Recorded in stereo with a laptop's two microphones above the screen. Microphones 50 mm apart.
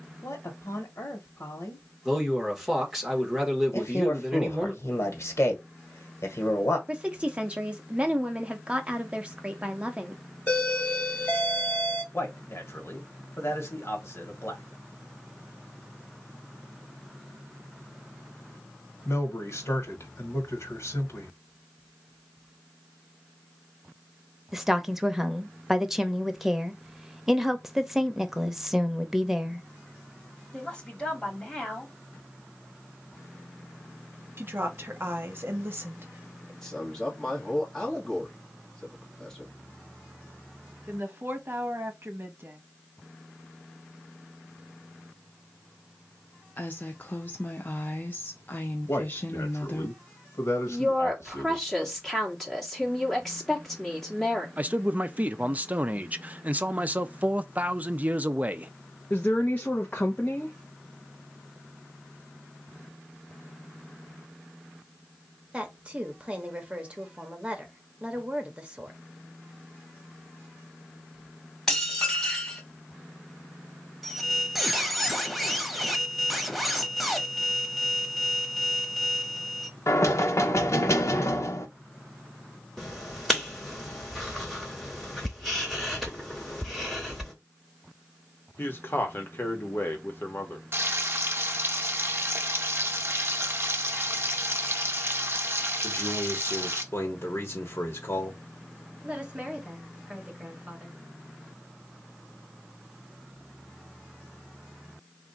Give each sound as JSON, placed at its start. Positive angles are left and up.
{"t": 0.2, "sound": "a woman speaking", "side_deg": 65, "distance_m": 1.1}
{"t": 2.0, "sound": "a man speaking", "side_deg": -5, "distance_m": 1.9}
{"t": 3.7, "sound": "a man speaking", "side_deg": 65, "distance_m": 1.4}
{"t": 6.9, "sound": "a woman speaking", "side_deg": -25, "distance_m": 0.6}
{"t": 10.5, "sound": "a doorbell", "side_deg": 30, "distance_m": 1.3}
{"t": 12.1, "sound": "a man speaking", "side_deg": 55, "distance_m": 1.5}
{"t": 19.1, "sound": "a man speaking", "side_deg": 65, "distance_m": 1.3}
{"t": 24.5, "sound": "a woman speaking", "side_deg": -5, "distance_m": 0.5}
{"t": 30.5, "sound": "a woman speaking", "side_deg": 20, "distance_m": 2.5}
{"t": 34.4, "sound": "a woman speaking", "side_deg": -50, "distance_m": 1.0}
{"t": 36.6, "sound": "a man speaking", "side_deg": 10, "distance_m": 2.0}
{"t": 40.9, "sound": "a woman speaking", "side_deg": -45, "distance_m": 1.1}
{"t": 46.6, "sound": "a woman speaking", "side_deg": 35, "distance_m": 0.6}
{"t": 48.9, "sound": "a man speaking", "side_deg": 65, "distance_m": 0.9}
{"t": 50.7, "sound": "a woman speaking", "side_deg": 5, "distance_m": 2.0}
{"t": 54.6, "sound": "a man speaking", "side_deg": -30, "distance_m": 0.5}
{"t": 59.1, "sound": "a woman speaking", "side_deg": 30, "distance_m": 0.9}
{"t": 65.5, "sound": "a woman speaking", "side_deg": -25, "distance_m": 1.4}
{"t": 71.7, "sound": "dishes clattering", "side_deg": 5, "distance_m": 2.0}
{"t": 74.0, "sound": "a squeak", "side_deg": 0, "distance_m": 0.6}
{"t": 79.9, "sound": "knocking", "side_deg": 70, "distance_m": 0.7}
{"t": 82.8, "sound": "writing", "side_deg": 0, "distance_m": 2.5}
{"t": 88.6, "sound": "a man speaking", "side_deg": 45, "distance_m": 1.3}
{"t": 90.7, "sound": "frying", "side_deg": -50, "distance_m": 0.6}
{"t": 95.8, "sound": "a man speaking", "side_deg": 50, "distance_m": 1.4}
{"t": 99.0, "sound": "a woman speaking", "side_deg": -25, "distance_m": 2.5}